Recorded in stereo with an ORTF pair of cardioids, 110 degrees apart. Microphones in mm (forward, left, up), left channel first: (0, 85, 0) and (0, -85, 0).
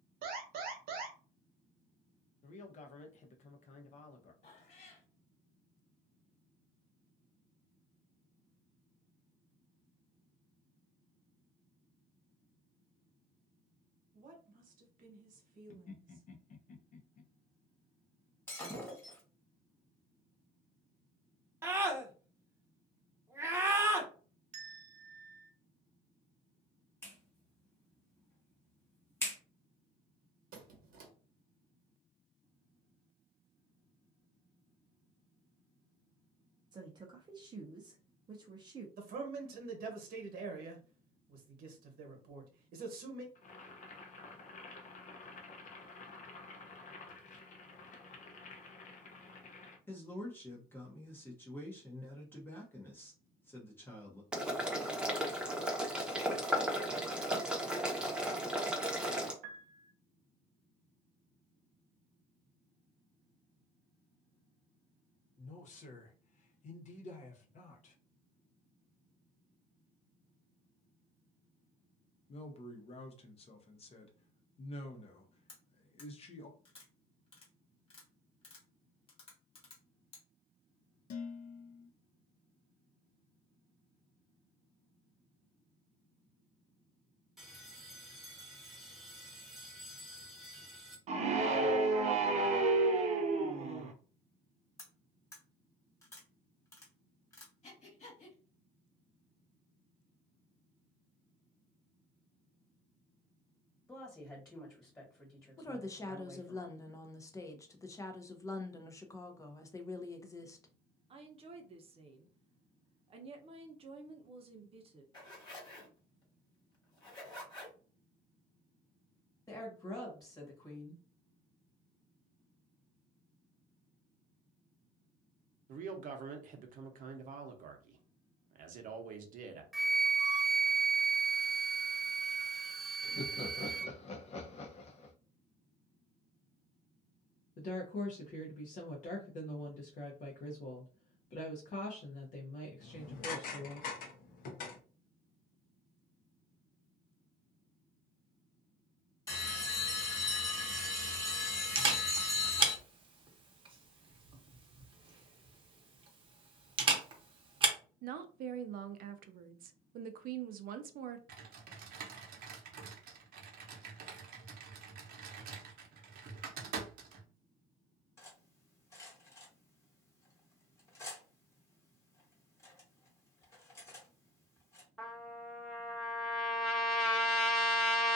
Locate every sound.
0.2 s an alarm: 70° right, 1.1 m
2.4 s a man speaking: 45° left, 0.9 m
4.4 s a cat meowing: 45° left, 1.3 m
14.1 s a woman speaking: 55° right, 1.1 m
15.7 s laughter: 50° left, 0.7 m
18.5 s breaking glass: 15° left, 1.6 m
21.6 s a scream: 15° right, 0.9 m
24.5 s a bell: 45° right, 0.7 m
27.0 s a clap: 15° left, 1.6 m
30.5 s a squeak: 65° right, 1.0 m
36.7 s a woman speaking: 25° right, 0.6 m
39.0 s a man speaking: 65° right, 1.1 m
43.4 s boiling: 50° left, 0.7 m
49.9 s a man speaking: 15° left, 0.8 m
54.3 s boiling: 5° right, 0.8 m
59.4 s a piano: 65° right, 0.5 m
65.4 s a man speaking: 45° left, 1.1 m
72.3 s a man speaking: 40° left, 0.9 m
75.5 s cutlery clinking: 35° left, 1.2 m
81.1 s dishes clattering: 60° left, 0.6 m
87.4 s a bell: 5° right, 1.0 m
91.1 s a scream: 45° right, 0.8 m
94.8 s cutlery clinking: 20° left, 1.5 m
97.6 s breathing: 45° left, 1.3 m
103.9 s a woman speaking: 15° left, 1.5 m
105.6 s a woman speaking: 20° left, 0.7 m
111.1 s a woman speaking: 35° right, 0.8 m
115.1 s a zipper: 25° left, 1.5 m
119.5 s a woman speaking: 20° left, 1.5 m
125.7 s a man speaking: 60° right, 0.8 m
129.7 s a flute: straight ahead, 0.5 m
133.0 s laughter: 40° left, 0.8 m
137.6 s a woman speaking: 50° left, 0.7 m
142.8 s dishes clattering: 65° left, 0.7 m
149.3 s a bell: 20° left, 1.5 m
151.8 s a camera shutter: 35° right, 0.9 m
158.0 s a woman speaking: 65° right, 0.5 m
161.3 s typing on a keyboard: 65° right, 0.8 m
168.2 s cutlery clinking: 15° left, 1.2 m
175.0 s a trumpet: straight ahead, 1.0 m